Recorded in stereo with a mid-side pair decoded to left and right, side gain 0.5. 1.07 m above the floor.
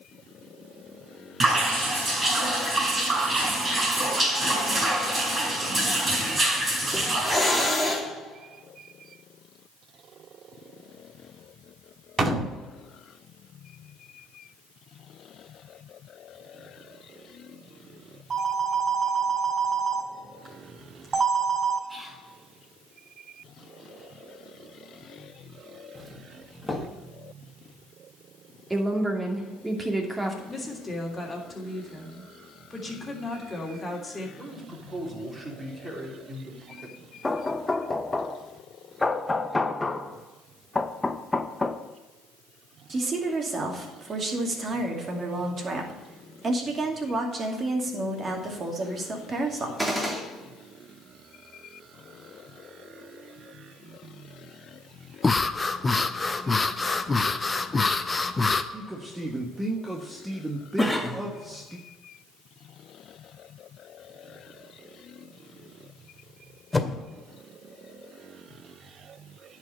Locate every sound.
1.4 s dripping: 35° right, 5.5 m
6.9 s a hiss: 5° left, 3 m
12.2 s a door slam: 35° right, 2 m
18.3 s a phone ringing: 40° right, 4.5 m
21.9 s whispering: 25° right, 4 m
25.9 s a doorbell: 15° left, 1.9 m
28.7 s a woman speaking: 20° right, 2.5 m
30.5 s a woman speaking: 20° left, 3 m
34.4 s a man speaking: 25° right, 3.5 m
37.2 s knocking: 15° left, 0.8 m
42.9 s a woman speaking: 40° right, 2.5 m
49.8 s a gunshot: 10° right, 2.5 m
55.2 s breathing: 20° left, 0.7 m
58.7 s a man speaking: 20° right, 1.3 m
60.8 s a cough: 5° left, 1.9 m
66.7 s a whoosh: 15° left, 1.9 m